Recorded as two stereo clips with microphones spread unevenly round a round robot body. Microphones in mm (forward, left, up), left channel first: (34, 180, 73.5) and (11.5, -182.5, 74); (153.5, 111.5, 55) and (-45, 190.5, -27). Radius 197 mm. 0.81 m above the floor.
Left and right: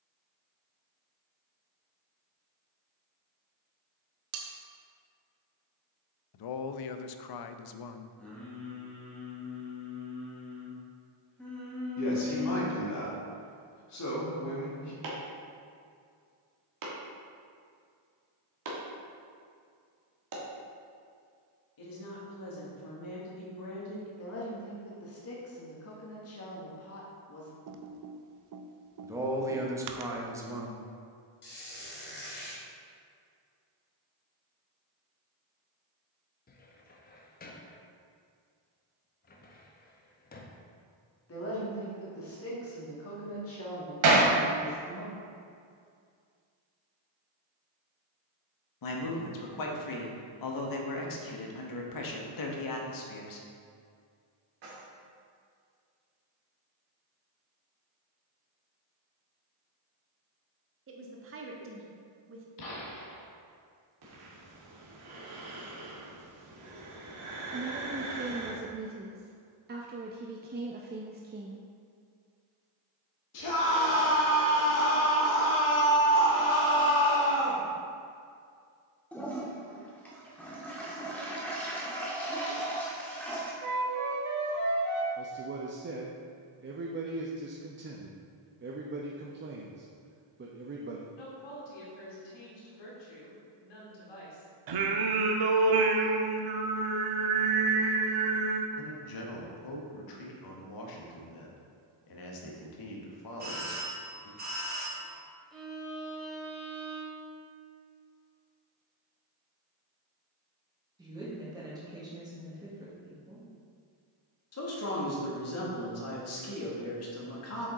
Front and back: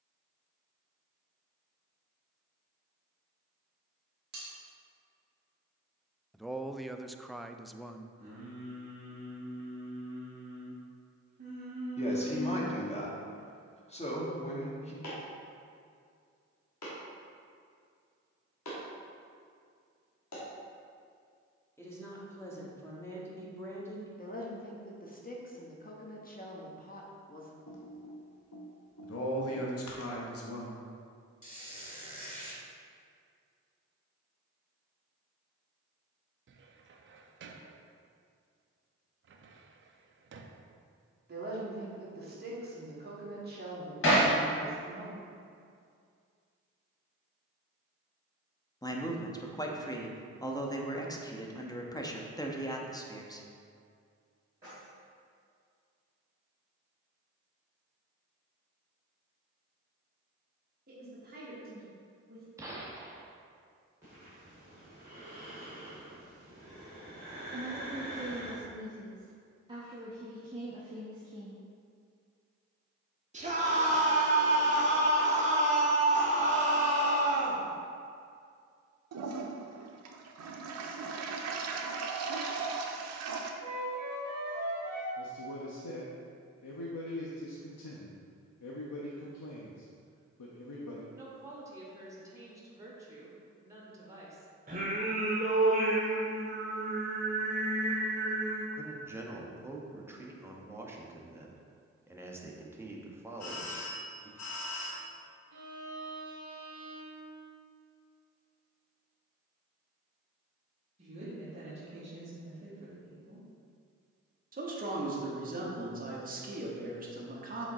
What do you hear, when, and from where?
4.3 s cutlery clinking: 145° right, 0.8 m
6.3 s a man speaking: 80° left, 0.6 m
8.2 s singing: 175° left, 1.6 m
12.0 s a man speaking: 50° left, 1.8 m
15.0 s chopping: 60° right, 1.7 m
21.8 s a woman speaking: 65° left, 2 m
24.2 s a woman speaking: 40° left, 1.3 m
27.7 s typing on a keyboard: 60° right, 0.6 m
29.0 s a man speaking: 15° right, 1.3 m
31.4 s a squeak: 25° left, 2.5 m
36.5 s a cupboard door: 155° left, 0.6 m
41.3 s a woman speaking: 140° left, 2 m
44.0 s hammering: 55° right, 1.6 m
48.8 s a man speaking: 65° left, 1.2 m
54.6 s keys jangling: 120° right, 2 m
60.9 s a woman speaking: 150° right, 1.1 m
62.6 s a gunshot: 100° left, 1.5 m
64.0 s breathing: 125° right, 2 m
67.5 s a woman speaking: 155° right, 0.6 m
73.3 s a scream: 120° left, 2.5 m
79.1 s a toilet flushing: 170° left, 0.5 m
83.6 s a flute: 135° right, 1.5 m
85.2 s a man speaking: 35° right, 0.7 m
91.2 s a woman speaking: 85° left, 2.5 m
94.7 s singing: 125° right, 0.6 m
98.7 s a man speaking: 95° left, 1.3 m
103.4 s a doorbell: 30° right, 1.7 m
105.5 s a violin: 175° left, 0.9 m
111.0 s a woman speaking: 170° right, 1.5 m
114.5 s a man speaking: 130° left, 1.6 m